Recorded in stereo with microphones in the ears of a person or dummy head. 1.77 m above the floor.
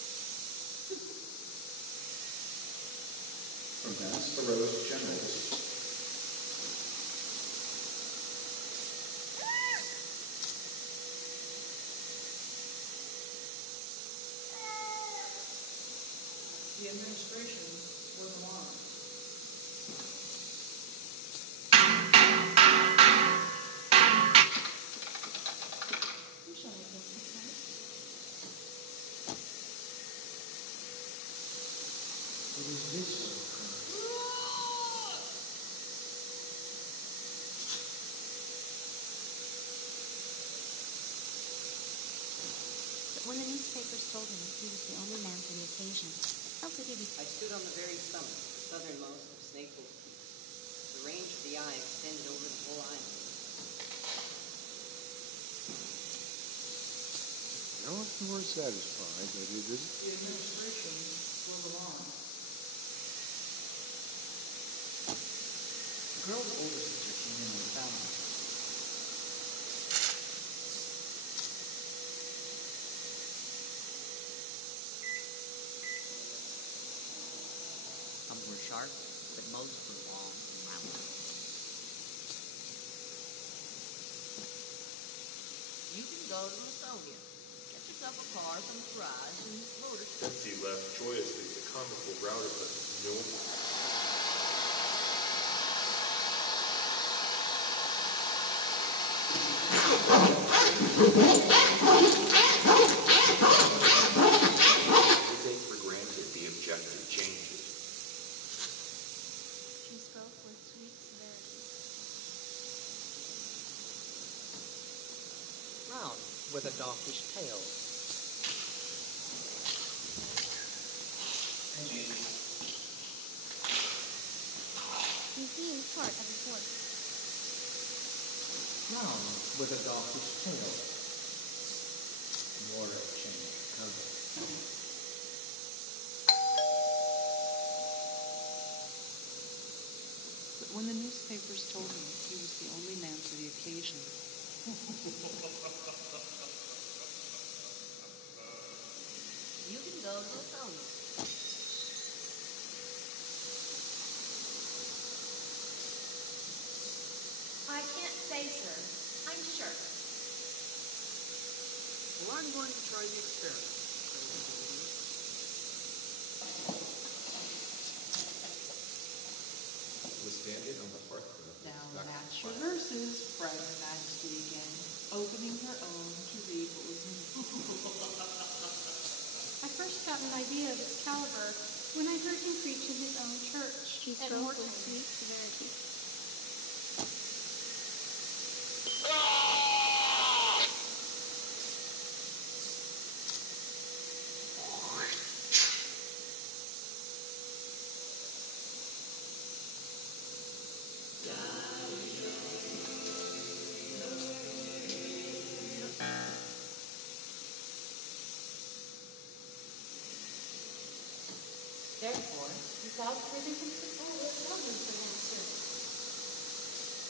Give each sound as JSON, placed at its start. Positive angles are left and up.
{"t": 0.9, "sound": "a giggle", "side_deg": 0, "distance_m": 5.0}
{"t": 3.8, "sound": "a man speaking", "side_deg": 10, "distance_m": 9.0}
{"t": 5.5, "sound": "tapping", "side_deg": 40, "distance_m": 2.5}
{"t": 9.4, "sound": "a baby crying", "side_deg": -30, "distance_m": 1.2}
{"t": 14.4, "sound": "a cat meowing", "side_deg": 15, "distance_m": 7.0}
{"t": 16.8, "sound": "a woman speaking", "side_deg": 45, "distance_m": 10.0}
{"t": 21.7, "sound": "hammering", "side_deg": -25, "distance_m": 1.3}
{"t": 24.5, "sound": "typing on a keyboard", "side_deg": 65, "distance_m": 3.5}
{"t": 26.5, "sound": "a woman speaking", "side_deg": 10, "distance_m": 4.0}
{"t": 32.5, "sound": "a man speaking", "side_deg": 15, "distance_m": 6.5}
{"t": 33.9, "sound": "a shout", "side_deg": 35, "distance_m": 6.0}
{"t": 37.6, "sound": "writing", "side_deg": 80, "distance_m": 3.5}
{"t": 43.1, "sound": "a woman speaking", "side_deg": 15, "distance_m": 1.1}
{"t": 47.2, "sound": "a man speaking", "side_deg": -40, "distance_m": 2.5}
{"t": 53.8, "sound": "a crack", "side_deg": -5, "distance_m": 9.0}
{"t": 57.8, "sound": "a man speaking", "side_deg": -15, "distance_m": 0.7}
{"t": 60.0, "sound": "a woman speaking", "side_deg": 75, "distance_m": 4.5}
{"t": 66.2, "sound": "a man speaking", "side_deg": 70, "distance_m": 7.0}
{"t": 69.9, "sound": "tearing paper", "side_deg": -75, "distance_m": 1.3}
{"t": 75.0, "sound": "a microwave", "side_deg": -10, "distance_m": 0.6}
{"t": 78.3, "sound": "a man speaking", "side_deg": 60, "distance_m": 1.0}
{"t": 85.9, "sound": "a woman speaking", "side_deg": 55, "distance_m": 1.4}
{"t": 90.2, "sound": "a man speaking", "side_deg": 55, "distance_m": 6.0}
{"t": 93.3, "sound": "a hair dryer", "side_deg": 20, "distance_m": 0.7}
{"t": 99.3, "sound": "a zipper", "side_deg": 75, "distance_m": 2.5}
{"t": 105.3, "sound": "a man speaking", "side_deg": -20, "distance_m": 5.0}
{"t": 108.5, "sound": "writing", "side_deg": 0, "distance_m": 2.0}
{"t": 109.8, "sound": "a woman speaking", "side_deg": -70, "distance_m": 1.2}
{"t": 115.9, "sound": "a man speaking", "side_deg": -5, "distance_m": 1.1}
{"t": 118.4, "sound": "chewing", "side_deg": -35, "distance_m": 8.5}
{"t": 125.4, "sound": "a woman speaking", "side_deg": -45, "distance_m": 0.6}
{"t": 128.9, "sound": "a man speaking", "side_deg": 50, "distance_m": 2.5}
{"t": 134.4, "sound": "a drawer", "side_deg": -15, "distance_m": 10.0}
{"t": 136.3, "sound": "a doorbell", "side_deg": 40, "distance_m": 0.5}
{"t": 140.6, "sound": "a woman speaking", "side_deg": 0, "distance_m": 1.0}
{"t": 144.7, "sound": "laughter", "side_deg": 60, "distance_m": 4.5}
{"t": 149.7, "sound": "a woman speaking", "side_deg": 0, "distance_m": 1.5}
{"t": 151.2, "sound": "dishes clattering", "side_deg": -20, "distance_m": 5.0}
{"t": 157.7, "sound": "a woman speaking", "side_deg": 0, "distance_m": 4.5}
{"t": 162.2, "sound": "a woman speaking", "side_deg": -65, "distance_m": 1.1}
{"t": 166.4, "sound": "a zipper", "side_deg": 40, "distance_m": 8.0}
{"t": 170.2, "sound": "a man speaking", "side_deg": 35, "distance_m": 7.5}
{"t": 171.6, "sound": "a woman speaking", "side_deg": 30, "distance_m": 4.0}
{"t": 177.3, "sound": "laughter", "side_deg": 75, "distance_m": 8.0}
{"t": 179.6, "sound": "a woman speaking", "side_deg": -30, "distance_m": 4.0}
{"t": 184.0, "sound": "a woman speaking", "side_deg": 60, "distance_m": 0.7}
{"t": 188.9, "sound": "a scream", "side_deg": 25, "distance_m": 1.7}
{"t": 194.6, "sound": "throat clearing", "side_deg": -10, "distance_m": 3.5}
{"t": 201.2, "sound": "singing", "side_deg": 60, "distance_m": 4.0}
{"t": 206.0, "sound": "a piano", "side_deg": 80, "distance_m": 1.2}
{"t": 212.0, "sound": "a woman speaking", "side_deg": -5, "distance_m": 7.0}
{"t": 214.0, "sound": "a woman speaking", "side_deg": 35, "distance_m": 7.5}